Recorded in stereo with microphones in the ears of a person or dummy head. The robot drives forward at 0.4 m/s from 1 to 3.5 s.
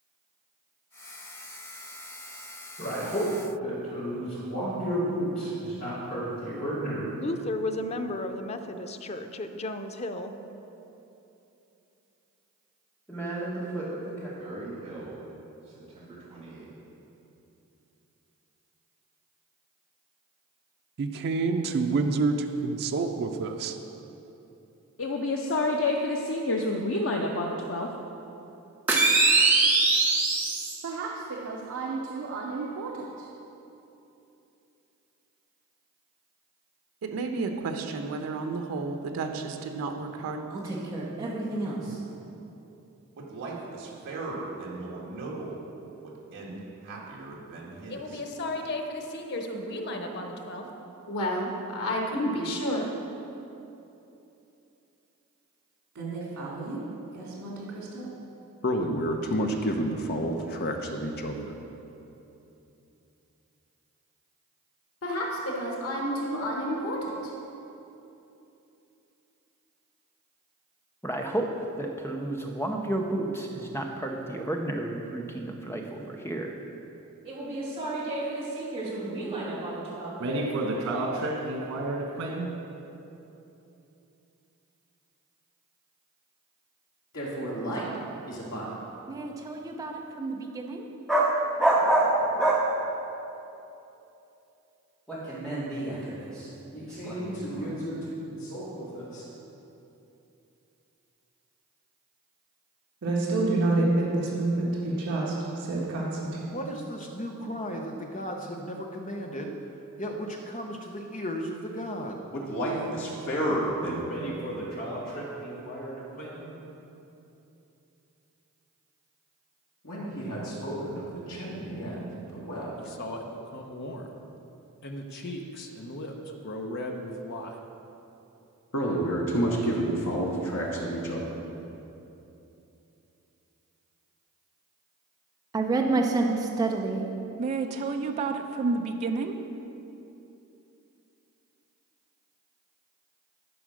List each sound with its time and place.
2.8 s a man speaking: 50° left (ahead or behind), 3.5 m; by 7.0 s 45° left (ahead or behind), 4 m
7.1 s a woman speaking: 35° left (ahead or behind), 0.5 m
13.1 s a woman speaking: 10° left (ahead or behind), 2.5 m
14.4 s a man speaking: 25° right (ahead or behind), 3 m
21.0 s a man speaking: 50° right (ahead or behind), 0.6 m
25.0 s a woman speaking: 55° left (ahead or behind), 0.6 m
28.9 s a camera shutter: 5° right (ahead or behind), 0.9 m
30.8 s a woman speaking: 65° right (ahead or behind), 0.9 m
37.0 s a woman speaking: 75° right (ahead or behind), 0.9 m
40.5 s a man speaking: 15° right (ahead or behind), 1.8 m
43.2 s a man speaking: 60° right (ahead or behind), 2 m
47.9 s a woman speaking: 55° left (ahead or behind), 1.0 m
51.1 s a woman speaking: 75° left (ahead or behind), 1.5 m
56.0 s a woman speaking: 80° right, 3.5 m
58.6 s a man speaking: 50° left (ahead or behind), 0.8 m
65.0 s a woman speaking: 75° left (ahead or behind), 1.3 m
71.0 s a man speaking: 10° left (ahead or behind), 0.7 m
77.2 s a woman speaking: 25° right (ahead or behind), 3 m
80.2 s a man speaking: 80° right, 1.4 m
87.1 s a man speaking: 70° left (ahead or behind), 2.5 m
89.1 s a woman speaking: 15° right (ahead or behind), 0.8 m
91.1 s a dog barking: 5° left (ahead or behind), 1.0 m
95.1 s a man speaking: 5° left (ahead or behind), 3.5 m
96.7 s a man speaking: 65° left (ahead or behind), 3 m
103.0 s a woman speaking: 60° right (ahead or behind), 1.9 m
106.5 s a man speaking: 35° left (ahead or behind), 0.9 m
112.3 s a man speaking: 55° left (ahead or behind), 1.9 m
114.1 s a man speaking: 45° left (ahead or behind), 2 m
119.8 s a man speaking: 70° left (ahead or behind), 2.5 m
122.8 s a man speaking: 55° left (ahead or behind), 0.7 m
128.7 s a man speaking: 65° left (ahead or behind), 1.2 m
135.5 s a woman speaking: 20° right (ahead or behind), 0.6 m
137.4 s a woman speaking: 35° right (ahead or behind), 0.6 m